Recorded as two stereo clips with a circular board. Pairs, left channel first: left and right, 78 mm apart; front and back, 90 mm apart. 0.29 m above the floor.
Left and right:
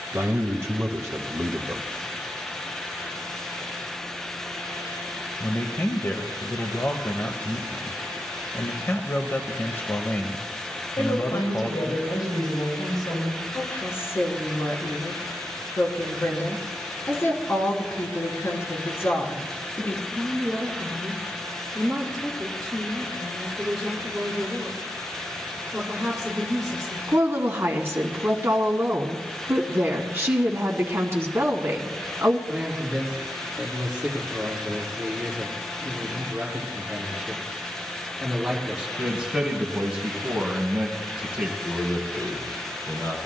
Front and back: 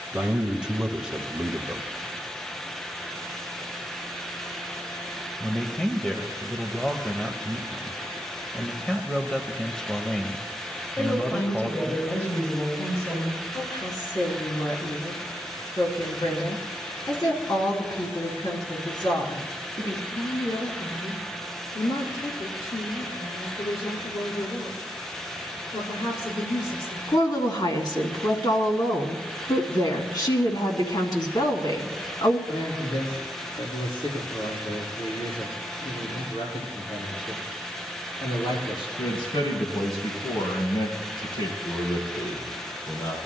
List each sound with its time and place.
0.1 s a man speaking: 110° right, 1.1 m
5.4 s a man speaking: 75° left, 1.0 m
11.0 s a woman speaking: 60° left, 7 m
13.5 s a woman speaking: 35° left, 4 m
20.1 s a woman speaking: straight ahead, 5.5 m
27.1 s a woman speaking: 35° right, 2.5 m
32.5 s a man speaking: 10° right, 6 m
39.0 s a man speaking: 15° right, 2.5 m
41.6 s a man speaking: 25° left, 6 m